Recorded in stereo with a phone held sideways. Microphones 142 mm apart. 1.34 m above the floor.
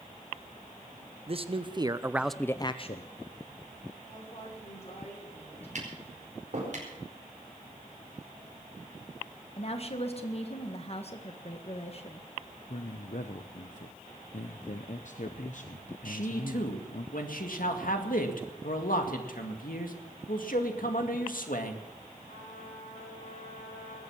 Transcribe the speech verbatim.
This new fear aroused me to action. And now she was to meet him in the house of her great relation. She too, when she shall have lived her allotted term of years, will surely come under your sway.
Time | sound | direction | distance
1.3 | a man speaking | 45° right (ahead or behind) | 1.0 m
4.1 | a woman speaking | 50° left (ahead or behind) | 5 m
5.8 | tapping | 55° right (ahead or behind) | 5 m
9.6 | a woman speaking | 45° left (ahead or behind) | 1.6 m
12.7 | a man speaking | 60° left (ahead or behind) | 0.7 m
16.1 | a man speaking | 75° left (ahead or behind) | 2.0 m
22.3 | a trumpet | 75° left (ahead or behind) | 6 m